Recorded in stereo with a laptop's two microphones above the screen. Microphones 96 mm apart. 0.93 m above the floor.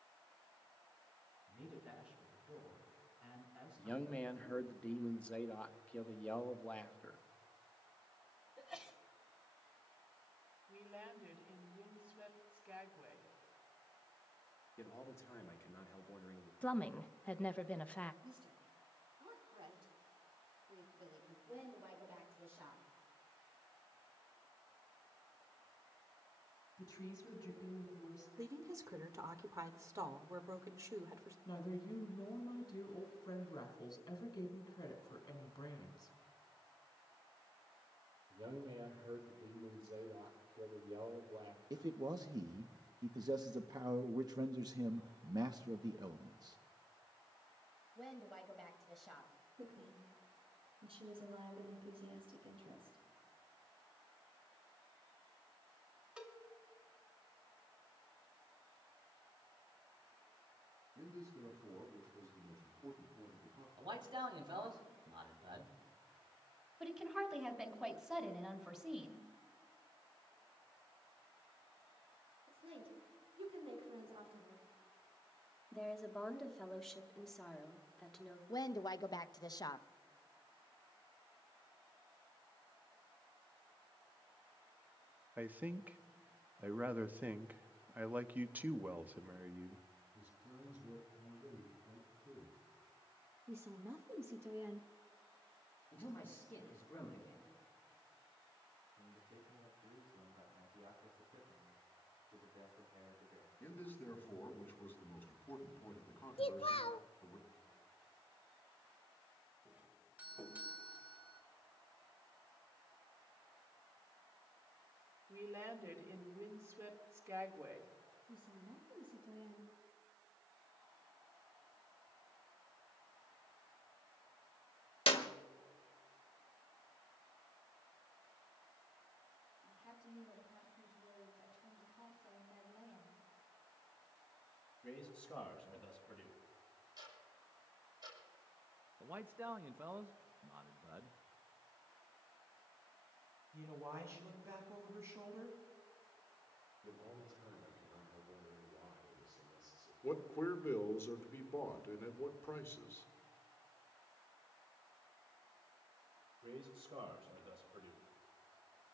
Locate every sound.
1.5 s a man speaking: 10° right (ahead or behind), 6.5 m
3.8 s a man speaking: 15° left (ahead or behind), 1.0 m
8.6 s a sneeze: 5° right (ahead or behind), 2.5 m
10.7 s a woman speaking: 15° right (ahead or behind), 3.5 m
14.8 s a man speaking: 30° left (ahead or behind), 0.9 m
16.6 s a woman speaking: 15° left (ahead or behind), 0.5 m
18.2 s a woman speaking: 60° right (ahead or behind), 3 m
21.5 s a woman speaking: 25° right (ahead or behind), 7.5 m
26.8 s a woman speaking: 35° left (ahead or behind), 8 m
28.4 s a woman speaking: 35° right (ahead or behind), 1.3 m
31.4 s a woman speaking: 45° left (ahead or behind), 4.5 m
38.3 s a man speaking: 60° right (ahead or behind), 1.6 m
41.7 s a man speaking: 40° right (ahead or behind), 0.7 m
48.0 s a woman speaking: centre (ahead or behind), 4.5 m
49.6 s a woman speaking: 70° right (ahead or behind), 6.5 m
56.2 s a cowbell: 10° right (ahead or behind), 2.5 m
61.0 s a man speaking: 35° right (ahead or behind), 6.5 m
63.8 s a man speaking: 55° right (ahead or behind), 3.5 m
66.8 s a woman speaking: 5° right (ahead or behind), 1.8 m
72.5 s a woman speaking: 80° right, 5.5 m
75.7 s a woman speaking: 5° left (ahead or behind), 1.1 m
78.5 s a woman speaking: 45° left (ahead or behind), 0.7 m
85.4 s a man speaking: 15° right (ahead or behind), 0.7 m
90.1 s a man speaking: 25° right (ahead or behind), 4 m
93.5 s a woman speaking: 25° right (ahead or behind), 1.0 m
95.9 s a man speaking: 20° left (ahead or behind), 5.5 m
99.0 s a man speaking: 60° right (ahead or behind), 7.5 m
103.6 s a man speaking: 20° left (ahead or behind), 3 m
106.4 s a child speaking: 80° left, 0.6 m
109.7 s a doorbell: 15° right (ahead or behind), 3.5 m
115.3 s a woman speaking: 30° right (ahead or behind), 1.5 m
118.3 s a woman speaking: 60° right (ahead or behind), 4.5 m
125.1 s a clap: 75° left (ahead or behind), 1.3 m
129.6 s a woman speaking: 10° right (ahead or behind), 7 m
134.8 s a man speaking: 10° left (ahead or behind), 5 m
137.0 s ticking: 50° right (ahead or behind), 6.5 m
139.0 s a man speaking: 20° right (ahead or behind), 0.5 m
143.5 s a man speaking: 30° right (ahead or behind), 6 m
146.8 s a man speaking: 60° right (ahead or behind), 3.5 m
150.0 s a man speaking: 30° left (ahead or behind), 1.1 m
156.4 s a man speaking: 75° right (ahead or behind), 3 m